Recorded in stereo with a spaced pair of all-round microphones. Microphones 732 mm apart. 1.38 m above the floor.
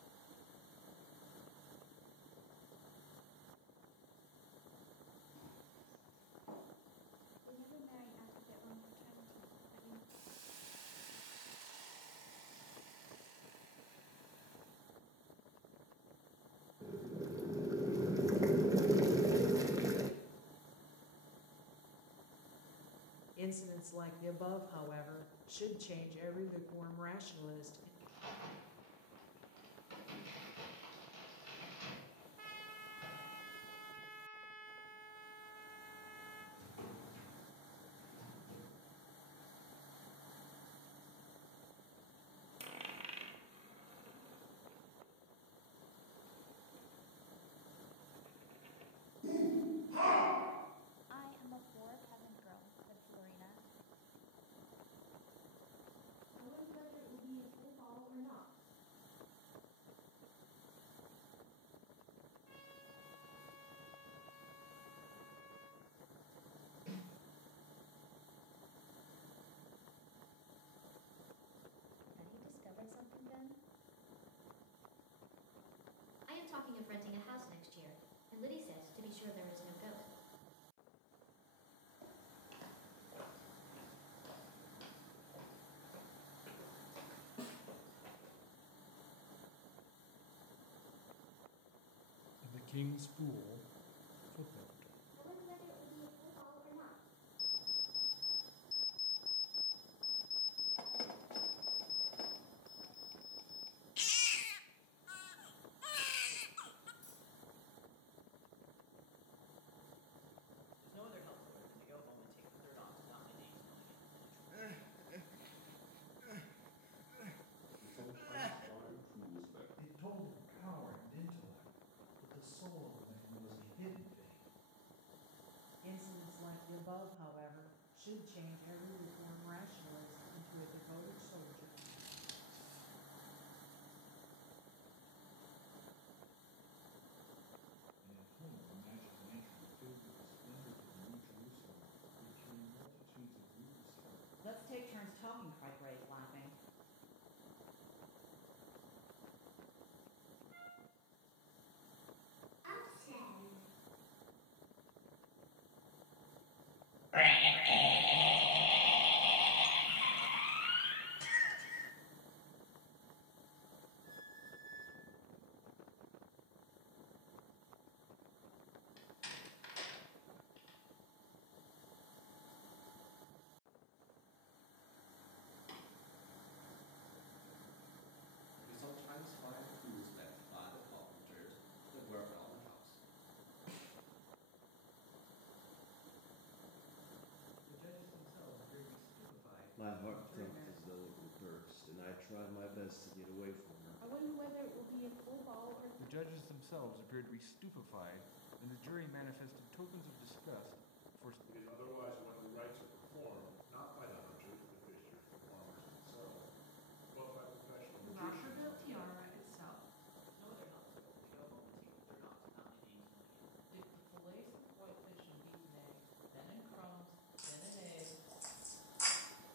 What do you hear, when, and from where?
5.3 s running footsteps: 30° left (ahead or behind), 2.5 m
7.5 s a woman speaking: 30° left (ahead or behind), 1.0 m
10.1 s a hiss: 85° right, 0.9 m
16.8 s boiling: 5° right (ahead or behind), 0.5 m
23.4 s a woman speaking: 75° left (ahead or behind), 0.8 m
28.0 s a crack: 45° right (ahead or behind), 3.5 m
32.4 s a trumpet: 65° right (ahead or behind), 1.1 m
36.6 s a drawer: 40° left (ahead or behind), 2.5 m
42.6 s a dropped coin: 10° right (ahead or behind), 0.7 m
49.2 s a shout: 20° right (ahead or behind), 1.7 m
51.1 s a woman speaking: 40° left (ahead or behind), 0.6 m
56.4 s a woman speaking: 30° right (ahead or behind), 1.8 m
62.5 s a trumpet: 80° right, 4.5 m
66.9 s a snare drum: 85° right, 5.5 m
72.2 s a woman speaking: 50° right (ahead or behind), 1.0 m
76.2 s a woman speaking: 75° right (ahead or behind), 1.6 m
82.0 s footsteps: 40° right (ahead or behind), 2.0 m; by 88.3 s 70° right (ahead or behind), 4.5 m
87.4 s a snare drum: 5° left (ahead or behind), 1.8 m
92.4 s a man speaking: 55° left (ahead or behind), 0.7 m
95.2 s a woman speaking: 85° right, 5 m
97.4 s an alarm clock: 45° left (ahead or behind), 0.7 m
104.0 s a baby crying: 65° left (ahead or behind), 0.6 m
107.0 s a dropped coin: 75° left (ahead or behind), 3.5 m
110.8 s a man speaking: 55° left (ahead or behind), 1.5 m
114.5 s crying: 15° right (ahead or behind), 0.5 m
117.7 s a man speaking: 5° right (ahead or behind), 1.6 m
119.8 s a man speaking: 50° left (ahead or behind), 1.7 m
125.8 s a woman speaking: 40° right (ahead or behind), 0.8 m
131.8 s scissors: 35° right (ahead or behind), 0.9 m
138.0 s a man speaking: 15° right (ahead or behind), 1.5 m
144.4 s a woman speaking: 10° left (ahead or behind), 0.8 m
150.5 s a trumpet: 70° right (ahead or behind), 1.6 m
152.6 s a child speaking: 60° right (ahead or behind), 3.5 m
157.1 s a scream: 45° left (ahead or behind), 0.9 m
164.1 s a squeak: 30° right (ahead or behind), 0.6 m
169.0 s a door slam: 35° left (ahead or behind), 1.5 m
175.7 s tapping: 70° left (ahead or behind), 3.5 m
178.6 s a man speaking: 15° left (ahead or behind), 2.5 m
183.7 s a snare drum: 40° right (ahead or behind), 1.1 m
187.7 s a man speaking: 20° left (ahead or behind), 2.5 m
189.8 s a man speaking: 15° left (ahead or behind), 0.7 m
194.0 s a woman speaking: 55° right (ahead or behind), 0.9 m
196.0 s a man speaking: 35° left (ahead or behind), 0.6 m
201.5 s a man speaking: 15° left (ahead or behind), 4 m
208.0 s a woman speaking: 25° right (ahead or behind), 2 m
210.2 s a man speaking: 75° right (ahead or behind), 4 m
213.7 s a woman speaking: 50° left (ahead or behind), 1.5 m
217.4 s tearing paper: 5° left (ahead or behind), 1.8 m